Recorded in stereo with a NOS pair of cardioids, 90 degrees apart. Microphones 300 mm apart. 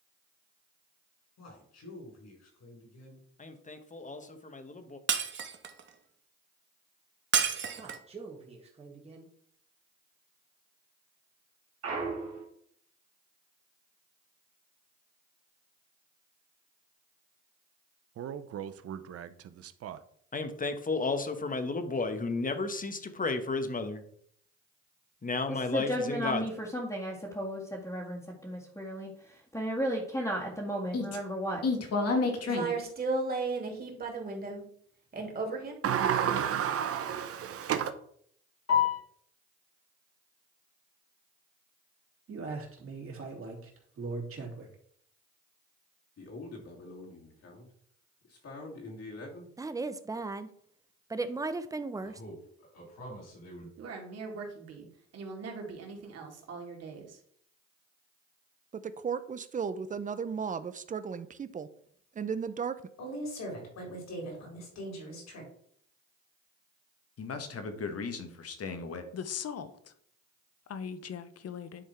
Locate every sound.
1.4 s a man speaking: 65° left, 4.5 m
3.4 s a man speaking: 25° left, 1.2 m
5.1 s breaking glass: 40° right, 1.1 m
7.8 s a man speaking: 20° right, 1.5 m
11.8 s a clunk: 65° right, 3 m
18.1 s a man speaking: 60° right, 0.8 m
20.3 s a man speaking: 30° left, 1.1 m
25.5 s a woman speaking: 10° left, 1.9 m
30.9 s a woman speaking: 60° left, 2 m
32.5 s a woman speaking: 35° right, 2.5 m
35.8 s a sliding door: 55° right, 0.8 m
38.7 s a piano: 60° left, 3.5 m
42.3 s a man speaking: 50° right, 3 m
46.2 s a man speaking: 55° left, 2.5 m
49.6 s a woman speaking: 15° right, 0.8 m
52.0 s a man speaking: 70° left, 4.5 m
53.8 s a woman speaking: 60° right, 2.5 m
58.7 s a woman speaking: 30° right, 0.7 m
63.0 s a woman speaking: 70° left, 4 m
67.2 s a man speaking: 55° left, 1.5 m
69.1 s a woman speaking: 60° left, 0.8 m